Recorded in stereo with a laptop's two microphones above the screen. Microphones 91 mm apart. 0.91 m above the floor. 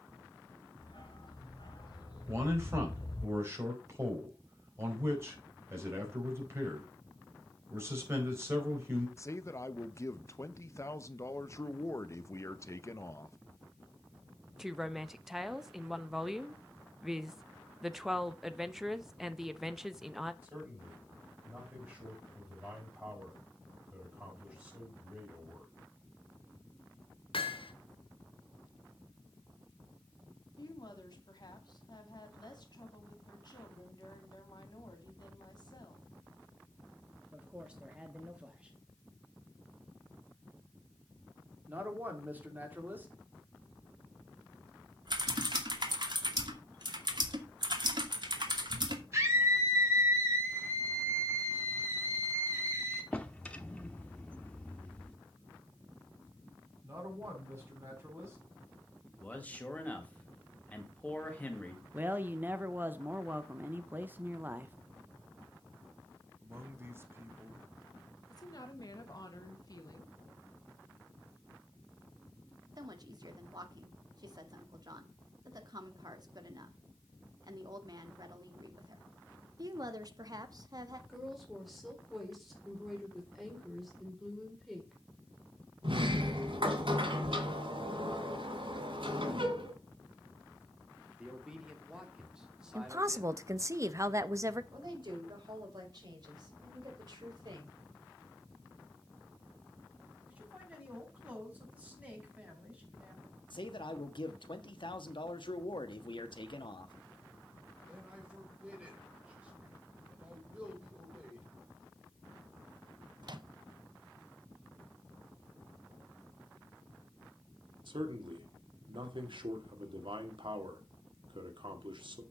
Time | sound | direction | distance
0.8 | a dog barking | 55° left (ahead or behind) | 3.5 m
2.3 | a man speaking | 30° right (ahead or behind) | 5 m
9.2 | a man speaking | 35° left (ahead or behind) | 0.8 m
14.6 | a woman speaking | 5° right (ahead or behind) | 0.9 m
20.4 | a man speaking | 20° right (ahead or behind) | 6.5 m
27.3 | hammering | 80° left | 1.6 m
30.6 | a woman speaking | 50° left (ahead or behind) | 2 m
37.3 | a man speaking | 10° right (ahead or behind) | 1.6 m
41.7 | a man speaking | 20° right (ahead or behind) | 3 m
45.1 | typing on a keyboard | 55° right (ahead or behind) | 2 m
49.1 | a scream | 30° right (ahead or behind) | 4 m
53.1 | a drawer | 15° left (ahead or behind) | 1.0 m
56.8 | a man speaking | 30° right (ahead or behind) | 6 m
59.1 | a man speaking | 15° left (ahead or behind) | 1.7 m
61.9 | a man speaking | 20° right (ahead or behind) | 0.9 m
66.4 | a man speaking | 25° right (ahead or behind) | 1.1 m
68.3 | a woman speaking | 45° left (ahead or behind) | 1.5 m
72.8 | a woman speaking | 50° right (ahead or behind) | 2.0 m
79.6 | a woman speaking | 45° right (ahead or behind) | 1.5 m
81.1 | a woman speaking | centre (ahead or behind) | 4 m
85.8 | a sliding door | 65° right (ahead or behind) | 2.5 m
91.2 | a man speaking | 10° right (ahead or behind) | 2 m
92.8 | a woman speaking | 35° right (ahead or behind) | 0.9 m
94.7 | a woman speaking | 50° right (ahead or behind) | 4.5 m
100.3 | a man speaking | 15° right (ahead or behind) | 6 m
103.5 | a man speaking | 65° left (ahead or behind) | 1.2 m
107.9 | a man speaking | 15° right (ahead or behind) | 5 m
113.2 | a microwave | 55° right (ahead or behind) | 0.7 m
117.9 | a man speaking | 65° right (ahead or behind) | 2 m